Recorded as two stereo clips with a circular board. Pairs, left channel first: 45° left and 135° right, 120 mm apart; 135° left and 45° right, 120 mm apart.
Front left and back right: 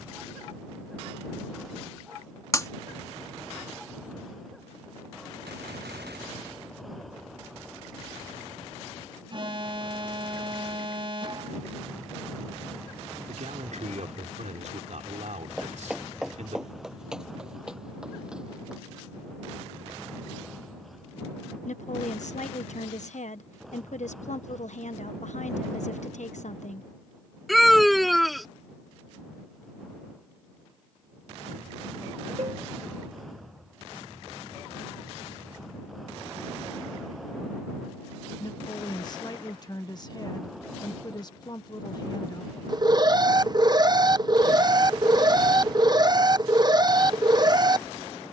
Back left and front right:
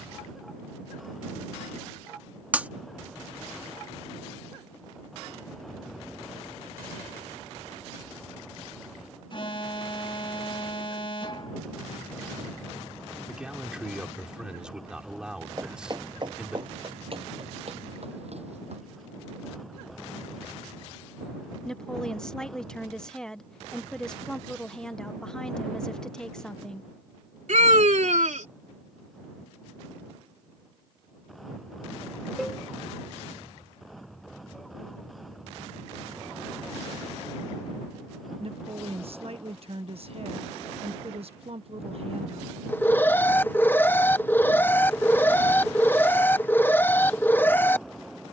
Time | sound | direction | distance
2.5 | breaking glass | 20° left | ?
9.3 | an alarm | straight behind | ?
13.3 | a man speaking | 130° right | ?
15.6 | footsteps | 50° right | ?
21.6 | a woman speaking | 50° left | ?
27.5 | a scream | 45° right | ?
32.4 | a cowbell | 140° right | ?
38.4 | a woman speaking | 10° right | ?
42.7 | an alarm | 160° right | ?